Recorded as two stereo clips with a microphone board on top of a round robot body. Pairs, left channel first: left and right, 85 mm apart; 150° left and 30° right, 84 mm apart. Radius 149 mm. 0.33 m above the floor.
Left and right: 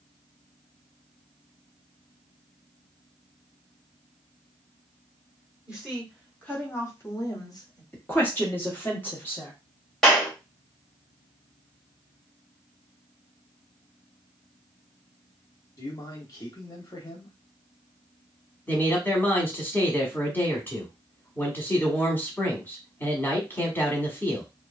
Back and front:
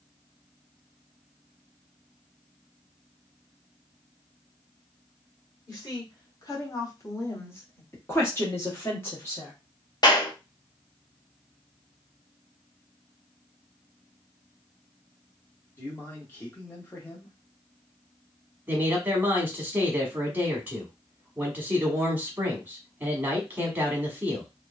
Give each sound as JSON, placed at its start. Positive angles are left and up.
{"t": 5.7, "sound": "a woman speaking", "azimuth_deg": -175, "distance_m": 1.4}
{"t": 7.9, "sound": "a woman speaking", "azimuth_deg": 125, "distance_m": 1.2}
{"t": 10.0, "sound": "a clap", "azimuth_deg": 175, "distance_m": 1.6}
{"t": 15.8, "sound": "a man speaking", "azimuth_deg": 95, "distance_m": 1.0}
{"t": 18.7, "sound": "a man speaking", "azimuth_deg": 35, "distance_m": 1.1}